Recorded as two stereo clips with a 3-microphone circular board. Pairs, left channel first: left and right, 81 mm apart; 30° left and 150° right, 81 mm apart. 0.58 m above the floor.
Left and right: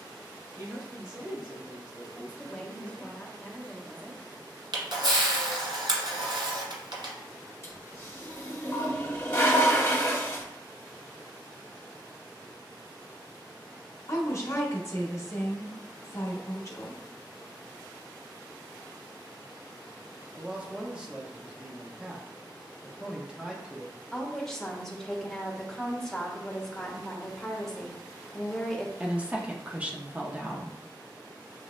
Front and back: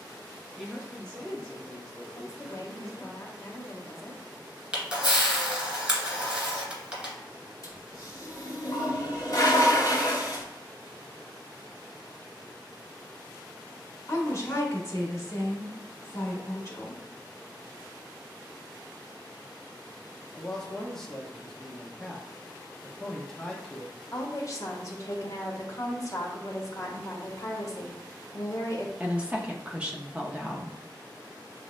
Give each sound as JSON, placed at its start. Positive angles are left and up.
{"t": 0.6, "sound": "a woman speaking", "azimuth_deg": -60, "distance_m": 1.1}
{"t": 2.1, "sound": "a woman speaking", "azimuth_deg": 25, "distance_m": 0.8}
{"t": 4.7, "sound": "a camera shutter", "azimuth_deg": -75, "distance_m": 1.6}
{"t": 7.6, "sound": "a toilet flushing", "azimuth_deg": 50, "distance_m": 1.1}
{"t": 14.1, "sound": "a woman speaking", "azimuth_deg": 65, "distance_m": 1.1}
{"t": 20.4, "sound": "a man speaking", "azimuth_deg": -40, "distance_m": 0.8}
{"t": 24.1, "sound": "a woman speaking", "azimuth_deg": 10, "distance_m": 1.0}
{"t": 29.0, "sound": "a woman speaking", "azimuth_deg": -115, "distance_m": 0.6}